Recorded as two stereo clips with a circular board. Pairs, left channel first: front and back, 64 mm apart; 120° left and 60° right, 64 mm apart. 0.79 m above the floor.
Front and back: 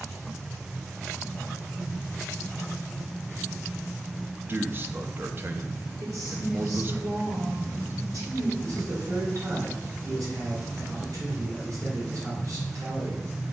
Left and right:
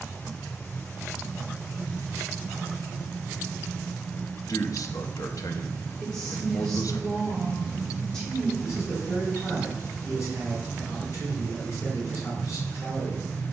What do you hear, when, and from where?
4.1 s a man speaking: 125° left, 0.7 m
6.0 s a woman speaking: 160° right, 2.5 m
8.6 s a man speaking: 155° left, 3 m